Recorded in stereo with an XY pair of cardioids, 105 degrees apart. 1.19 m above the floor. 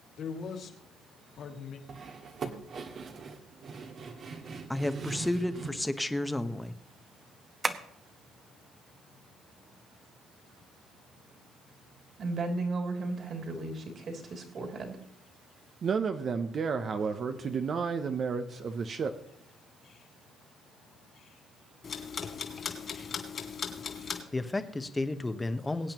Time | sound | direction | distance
0.2 | a man speaking | 65° left | 3 m
1.9 | cutlery clinking | 50° right | 1.5 m
4.7 | a woman speaking | 10° left | 0.9 m
7.6 | tapping | 25° right | 0.9 m
12.2 | a woman speaking | 50° right | 3 m
15.8 | a man speaking | 45° right | 0.8 m
21.8 | ticking | 45° left | 2.5 m
24.3 | a man speaking | 15° left | 1.0 m